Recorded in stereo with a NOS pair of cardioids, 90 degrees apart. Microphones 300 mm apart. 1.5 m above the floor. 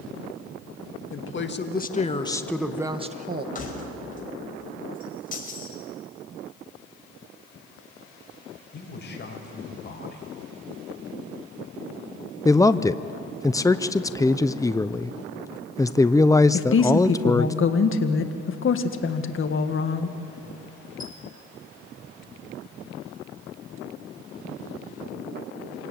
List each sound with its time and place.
1.1 s a woman speaking: 45° left, 2.5 m; by 3.5 s 35° right, 1.8 m
3.5 s keys jangling: 30° left, 5 m
8.7 s a man speaking: 35° left, 6 m
12.4 s a man speaking: 10° left, 0.6 m
16.5 s a woman speaking: 45° left, 1.8 m
21.0 s a squeak: 30° left, 5.5 m